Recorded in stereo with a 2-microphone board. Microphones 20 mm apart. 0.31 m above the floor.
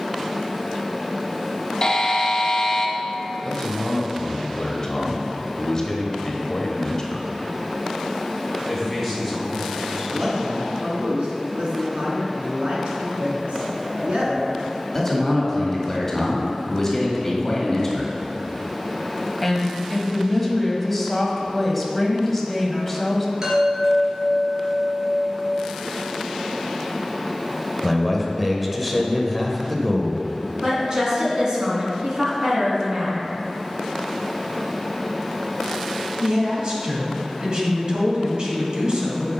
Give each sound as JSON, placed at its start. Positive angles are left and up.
{"t": 1.8, "sound": "a buzzer", "side_deg": 30, "distance_m": 0.9}
{"t": 3.4, "sound": "a man speaking", "side_deg": 30, "distance_m": 1.3}
{"t": 8.7, "sound": "a man speaking", "side_deg": 0, "distance_m": 3.0}
{"t": 10.1, "sound": "a man speaking", "side_deg": -70, "distance_m": 3.0}
{"t": 14.9, "sound": "a man speaking", "side_deg": 20, "distance_m": 2.0}
{"t": 19.4, "sound": "a woman speaking", "side_deg": 10, "distance_m": 1.6}
{"t": 23.4, "sound": "a chime", "side_deg": -35, "distance_m": 3.0}
{"t": 27.8, "sound": "a man speaking", "side_deg": 0, "distance_m": 1.0}
{"t": 30.6, "sound": "a woman speaking", "side_deg": -35, "distance_m": 2.5}
{"t": 36.2, "sound": "a woman speaking", "side_deg": -40, "distance_m": 2.5}